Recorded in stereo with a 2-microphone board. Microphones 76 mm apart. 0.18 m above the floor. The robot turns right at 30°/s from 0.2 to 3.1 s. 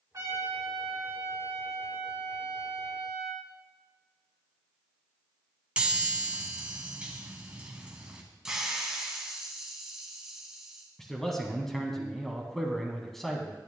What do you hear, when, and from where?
0.1 s a trumpet: 90° right, 2.5 m; by 3.5 s 5° right, 2.5 m
5.8 s a chime: 15° right (ahead or behind), 1.1 m
8.4 s a hiss: 10° right (ahead or behind), 1.4 m
11.0 s a man speaking: 5° left (ahead or behind), 1.1 m